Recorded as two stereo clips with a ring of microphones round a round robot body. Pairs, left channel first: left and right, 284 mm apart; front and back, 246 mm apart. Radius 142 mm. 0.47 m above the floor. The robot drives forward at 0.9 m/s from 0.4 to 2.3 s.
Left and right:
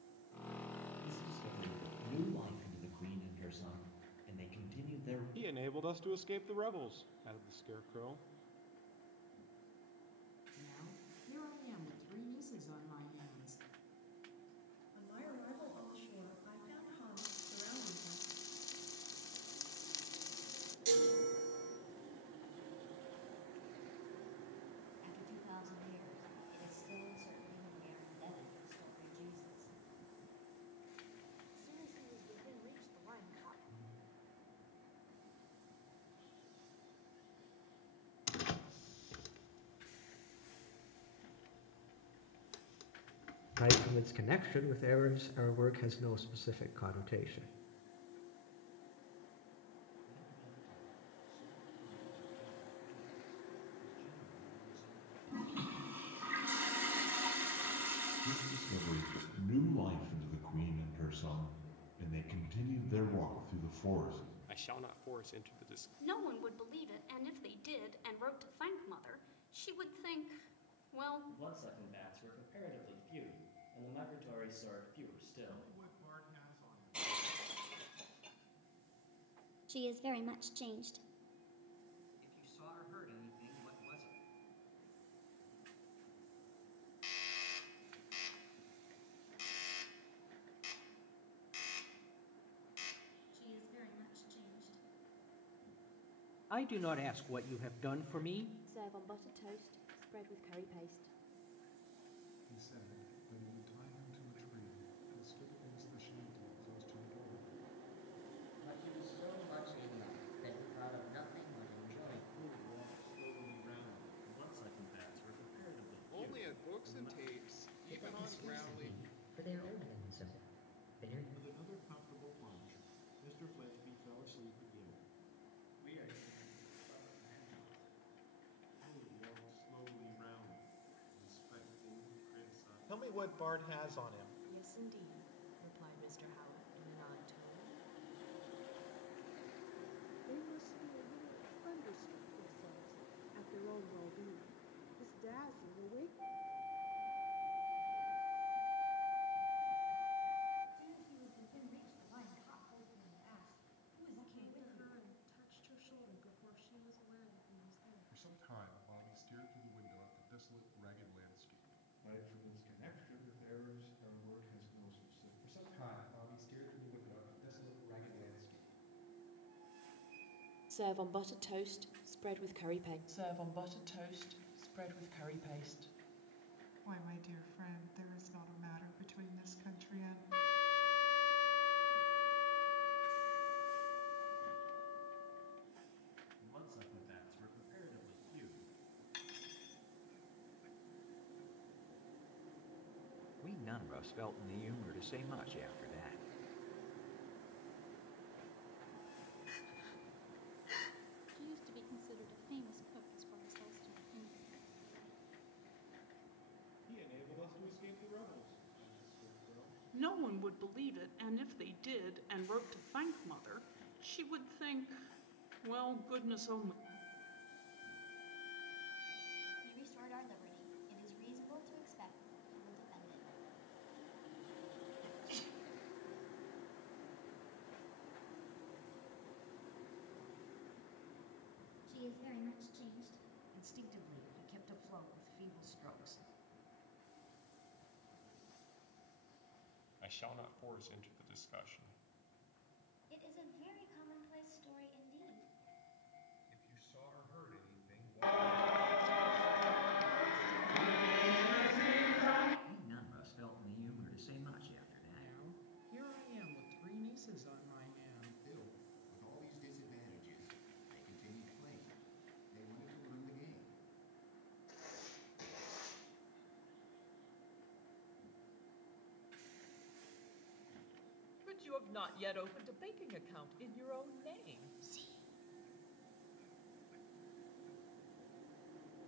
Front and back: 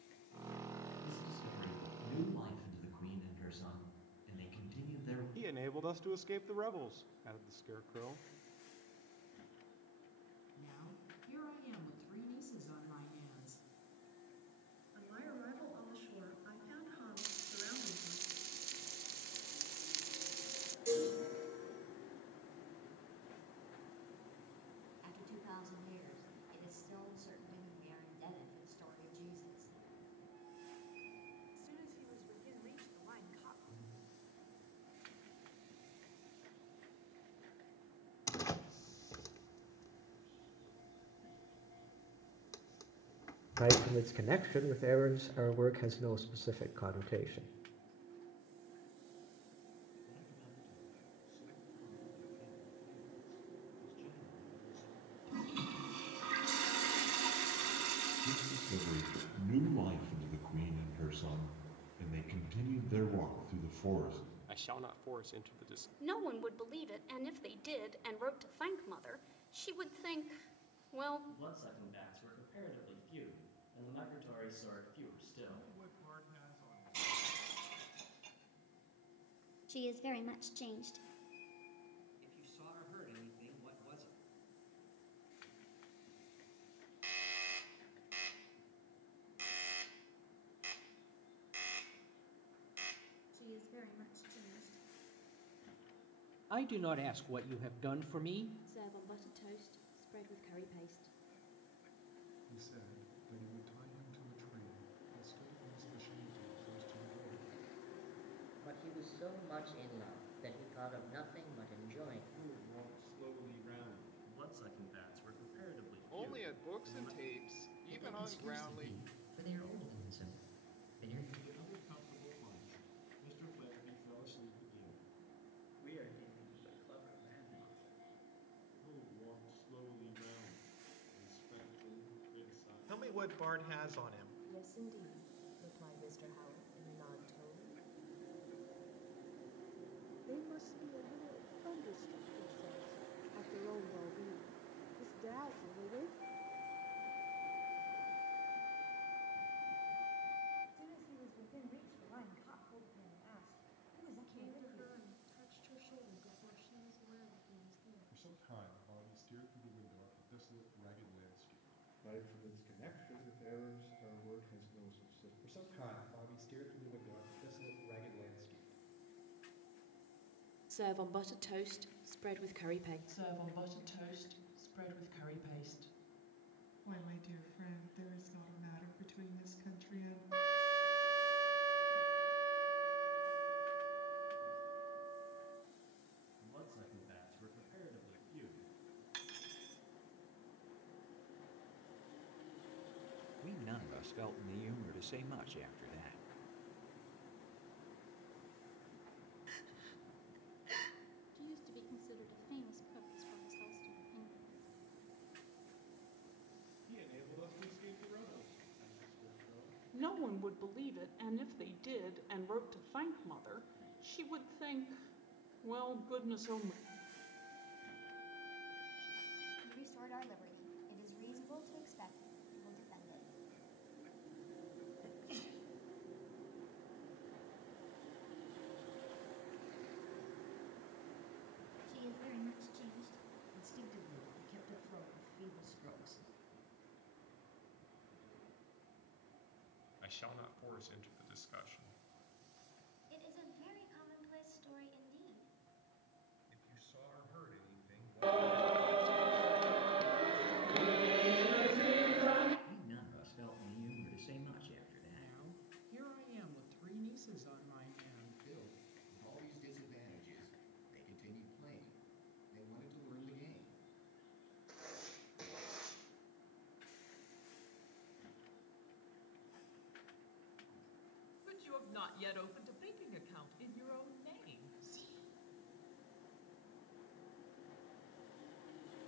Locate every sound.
1.0 s a man speaking: 20° left, 9.5 m; by 5.2 s 25° left, 8.5 m
5.3 s a man speaking: 125° right, 0.7 m
10.6 s a woman speaking: 15° left, 5 m
14.9 s a woman speaking: 155° left, 7.5 m
17.2 s frying: 160° left, 0.6 m
20.9 s a chime: 100° right, 3.5 m
25.0 s a woman speaking: 155° right, 4 m
31.6 s a woman speaking: 165° right, 2 m
33.7 s breathing: 55° left, 9.5 m
38.3 s a door slam: 70° left, 0.9 m
43.6 s a man speaking: 105° left, 1.2 m
50.0 s a man speaking: 60° left, 9.5 m
55.3 s a toilet flushing: 170° right, 3 m
58.2 s a man speaking: 135° left, 6.5 m
64.5 s a man speaking: 125° left, 0.8 m
66.0 s a woman speaking: 90° left, 1.6 m
71.3 s a man speaking: 30° left, 9 m
75.5 s a man speaking: 130° right, 5 m
76.9 s breaking glass: 175° right, 3 m
79.7 s a woman speaking: 35° right, 0.9 m
82.2 s a man speaking: 120° left, 6 m
87.0 s a doorbell: 100° left, 3 m
93.3 s a woman speaking: 80° left, 5.5 m
96.5 s a man speaking: 165° left, 0.8 m
98.7 s a woman speaking: 10° right, 0.9 m
102.5 s a man speaking: 145° left, 6.5 m
108.6 s a man speaking: 95° left, 7 m
112.3 s a man speaking: 130° left, 6.5 m
114.3 s a man speaking: 150° left, 5.5 m
116.1 s a woman speaking: 80° left, 1.4 m
117.9 s a man speaking: 170° left, 6 m
121.3 s a man speaking: 10° left, 5 m
125.8 s a man speaking: 80° left, 9 m
128.8 s a man speaking: 65° left, 5.5 m
132.9 s a man speaking: 160° left, 1.9 m
134.5 s a woman speaking: 105° right, 1.9 m
140.3 s a woman speaking: 115° left, 0.8 m
146.2 s a flute: 10° right, 1.3 m
150.8 s a woman speaking: 80° left, 2.5 m
154.2 s a woman speaking: 135° left, 4.5 m
158.1 s a man speaking: 115° right, 2 m
162.0 s a man speaking: 80° left, 9 m
165.4 s a man speaking: 80° left, 8.5 m
170.7 s a woman speaking: 150° right, 1.2 m
173.1 s a woman speaking: straight ahead, 3.5 m
176.8 s a woman speaking: 55° right, 3 m
180.3 s a trumpet: 105° left, 0.5 m
186.4 s a man speaking: 115° right, 4 m
189.1 s cutlery clinking: 145° left, 1.6 m
193.4 s a man speaking: 170° left, 0.8 m
199.5 s crying: 125° left, 1.4 m
201.3 s a woman speaking: 45° right, 1.1 m
206.9 s a man speaking: 150° left, 7.5 m
209.9 s a woman speaking: 110° right, 1.2 m
216.8 s a trumpet: 40° left, 10 m
219.6 s a woman speaking: 80° left, 3 m
225.0 s a sneeze: 100° right, 1.8 m
231.9 s a woman speaking: 145° left, 6.5 m
233.5 s a woman speaking: 120° right, 3 m
240.0 s a man speaking: 30° left, 2 m
243.1 s a woman speaking: 155° left, 4 m
246.5 s a man speaking: 145° left, 9 m
248.2 s singing: 110° left, 1.6 m
252.7 s a man speaking: 55° left, 5 m
255.1 s a woman speaking: 135° right, 2.5 m
258.4 s a man speaking: 40° left, 5 m
264.7 s writing: 95° left, 7.5 m
271.5 s a woman speaking: straight ahead, 1.6 m
274.8 s whispering: 100° right, 4 m